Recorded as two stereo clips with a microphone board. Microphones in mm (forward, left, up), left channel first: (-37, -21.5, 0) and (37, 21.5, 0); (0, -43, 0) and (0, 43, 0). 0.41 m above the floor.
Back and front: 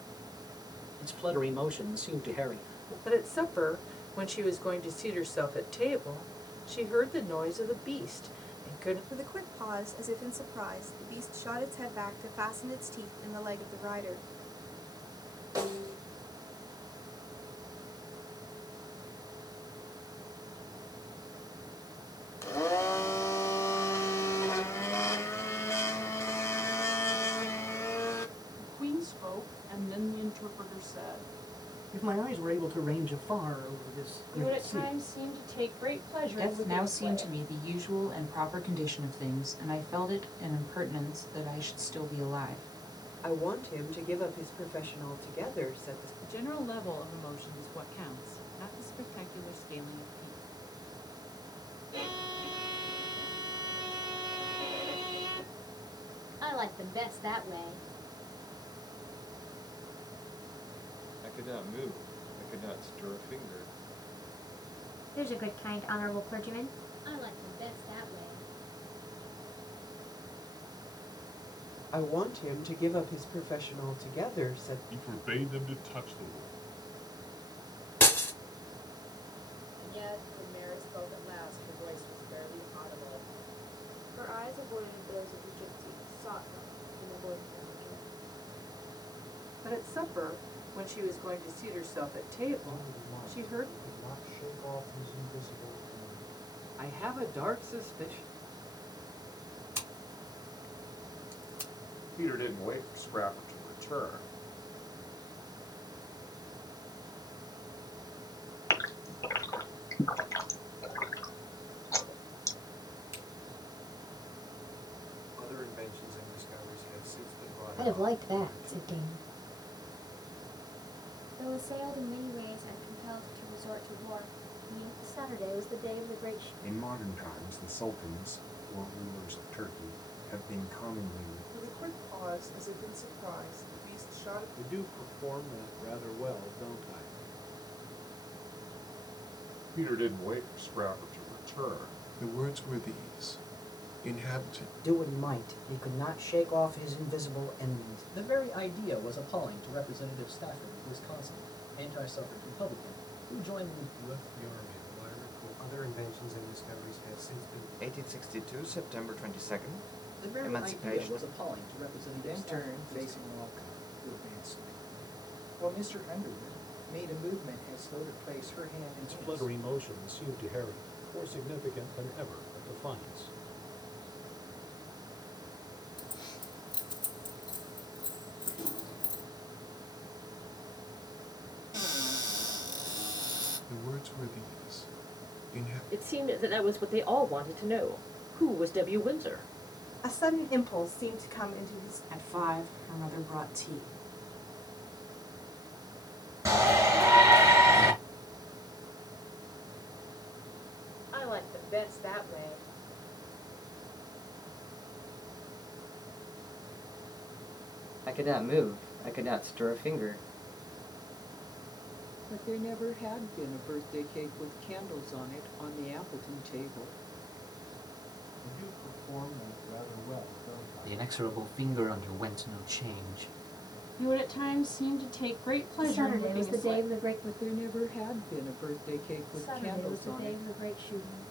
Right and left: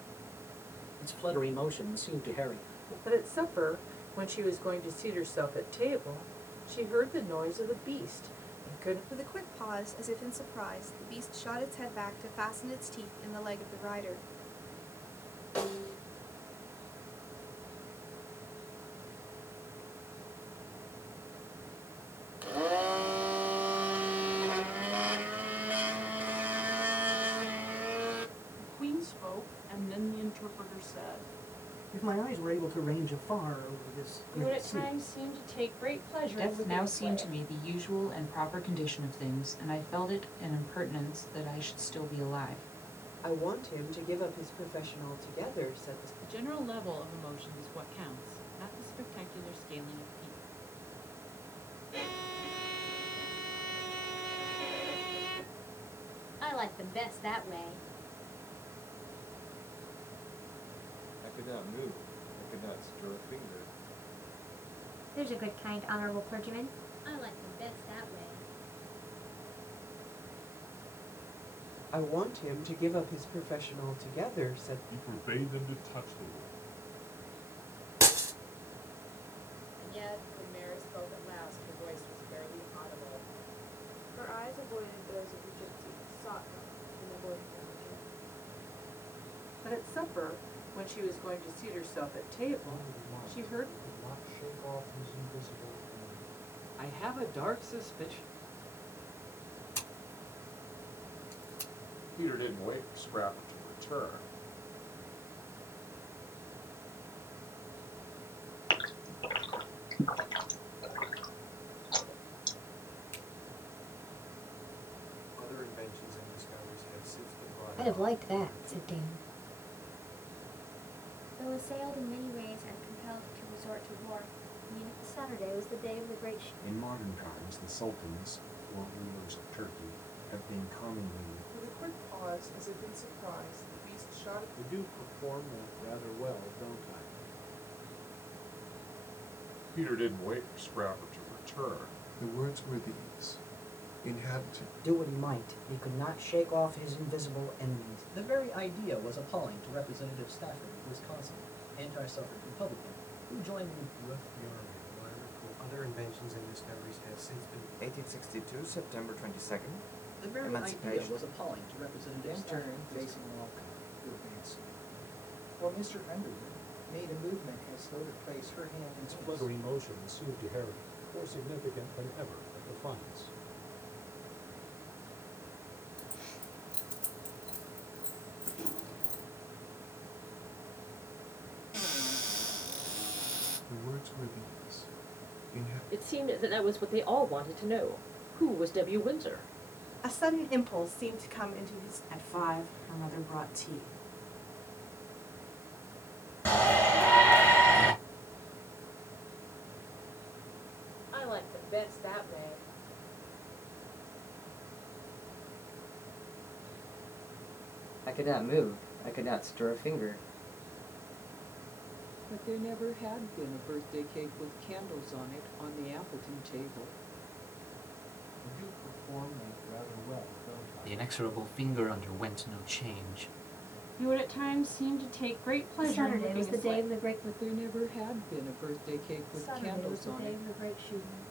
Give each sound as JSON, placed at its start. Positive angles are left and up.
{"t": 1.0, "sound": "a man speaking", "azimuth_deg": -40, "distance_m": 1.7}
{"t": 3.0, "sound": "a woman speaking", "azimuth_deg": 120, "distance_m": 1.2}
{"t": 9.1, "sound": "a woman speaking", "azimuth_deg": -5, "distance_m": 1.1}
{"t": 15.6, "sound": "a snare drum", "azimuth_deg": -15, "distance_m": 3.5}
{"t": 22.4, "sound": "a blender", "azimuth_deg": 160, "distance_m": 0.9}
{"t": 28.6, "sound": "a woman speaking", "azimuth_deg": -5, "distance_m": 3.0}
{"t": 31.9, "sound": "a man speaking", "azimuth_deg": -35, "distance_m": 2.5}
{"t": 34.3, "sound": "a woman speaking", "azimuth_deg": 5, "distance_m": 2.0}
{"t": 36.4, "sound": "a woman speaking", "azimuth_deg": -15, "distance_m": 3.0}
{"t": 43.2, "sound": "a woman speaking", "azimuth_deg": -100, "distance_m": 1.8}
{"t": 46.2, "sound": "a woman speaking", "azimuth_deg": 165, "distance_m": 1.5}
{"t": 51.9, "sound": "a violin", "azimuth_deg": 0, "distance_m": 3.5}
{"t": 56.4, "sound": "a woman speaking", "azimuth_deg": -10, "distance_m": 2.5}
{"t": 61.2, "sound": "a man speaking", "azimuth_deg": -50, "distance_m": 1.5}
{"t": 65.2, "sound": "a woman speaking", "azimuth_deg": 160, "distance_m": 2.5}
{"t": 67.0, "sound": "a woman speaking", "azimuth_deg": 10, "distance_m": 2.5}
{"t": 71.9, "sound": "a woman speaking", "azimuth_deg": -135, "distance_m": 2.0}
{"t": 74.9, "sound": "a man speaking", "azimuth_deg": -50, "distance_m": 2.0}
{"t": 78.0, "sound": "breaking glass", "azimuth_deg": 145, "distance_m": 1.1}
{"t": 79.8, "sound": "a woman speaking", "azimuth_deg": 5, "distance_m": 4.0}
{"t": 84.2, "sound": "a woman speaking", "azimuth_deg": -25, "distance_m": 4.0}
{"t": 89.6, "sound": "a woman speaking", "azimuth_deg": -20, "distance_m": 3.0}
{"t": 92.7, "sound": "a man speaking", "azimuth_deg": -135, "distance_m": 2.0}
{"t": 96.8, "sound": "a man speaking", "azimuth_deg": 5, "distance_m": 1.3}
{"t": 99.8, "sound": "scissors", "azimuth_deg": -25, "distance_m": 3.0}
{"t": 102.2, "sound": "a man speaking", "azimuth_deg": -110, "distance_m": 1.3}
{"t": 108.7, "sound": "a gasp", "azimuth_deg": -105, "distance_m": 1.5}
{"t": 113.1, "sound": "a finger snap", "azimuth_deg": -25, "distance_m": 3.5}
{"t": 115.4, "sound": "a man speaking", "azimuth_deg": -30, "distance_m": 3.0}
{"t": 117.8, "sound": "a woman speaking", "azimuth_deg": 10, "distance_m": 1.9}
{"t": 121.4, "sound": "a woman speaking", "azimuth_deg": 10, "distance_m": 3.0}
{"t": 125.0, "sound": "a woman speaking", "azimuth_deg": -5, "distance_m": 3.0}
{"t": 126.6, "sound": "a man speaking", "azimuth_deg": -90, "distance_m": 1.4}
{"t": 131.5, "sound": "a woman speaking", "azimuth_deg": 50, "distance_m": 1.2}
{"t": 134.6, "sound": "a man speaking", "azimuth_deg": -60, "distance_m": 1.3}
{"t": 139.8, "sound": "a man speaking", "azimuth_deg": 0, "distance_m": 2.0}
{"t": 142.2, "sound": "a man speaking", "azimuth_deg": -65, "distance_m": 1.1}
{"t": 144.8, "sound": "a man speaking", "azimuth_deg": -130, "distance_m": 1.9}
{"t": 148.1, "sound": "a man speaking", "azimuth_deg": -145, "distance_m": 2.0}
{"t": 154.0, "sound": "a man speaking", "azimuth_deg": -45, "distance_m": 2.0}
{"t": 155.6, "sound": "a man speaking", "azimuth_deg": 180, "distance_m": 2.5}
{"t": 157.8, "sound": "a man speaking", "azimuth_deg": -40, "distance_m": 1.1}
{"t": 160.2, "sound": "a man speaking", "azimuth_deg": -5, "distance_m": 4.0}
{"t": 162.2, "sound": "a man speaking", "azimuth_deg": -25, "distance_m": 2.5}
{"t": 169.0, "sound": "a man speaking", "azimuth_deg": 90, "distance_m": 1.0}
{"t": 176.0, "sound": "keys jangling", "azimuth_deg": -165, "distance_m": 2.0}
{"t": 181.7, "sound": "a cupboard door", "azimuth_deg": -10, "distance_m": 3.5}
{"t": 183.7, "sound": "a man speaking", "azimuth_deg": 125, "distance_m": 1.5}
{"t": 185.9, "sound": "a woman speaking", "azimuth_deg": 60, "distance_m": 0.9}
{"t": 190.0, "sound": "a woman speaking", "azimuth_deg": -175, "distance_m": 1.5}
{"t": 192.1, "sound": "a woman speaking", "azimuth_deg": -25, "distance_m": 3.5}
{"t": 196.4, "sound": "a shout", "azimuth_deg": -20, "distance_m": 4.0}
{"t": 201.1, "sound": "a woman speaking", "azimuth_deg": -110, "distance_m": 1.9}
{"t": 208.1, "sound": "a man speaking", "azimuth_deg": -35, "distance_m": 1.5}
{"t": 212.3, "sound": "a woman speaking", "azimuth_deg": 150, "distance_m": 1.1}
{"t": 218.4, "sound": "a man speaking", "azimuth_deg": -145, "distance_m": 2.5}
{"t": 220.8, "sound": "a man speaking", "azimuth_deg": 0, "distance_m": 1.7}
{"t": 224.0, "sound": "a woman speaking", "azimuth_deg": -160, "distance_m": 2.0}
{"t": 225.8, "sound": "a woman speaking", "azimuth_deg": -5, "distance_m": 3.5}
{"t": 227.2, "sound": "a woman speaking", "azimuth_deg": 165, "distance_m": 0.8}
{"t": 229.3, "sound": "a woman speaking", "azimuth_deg": -135, "distance_m": 2.0}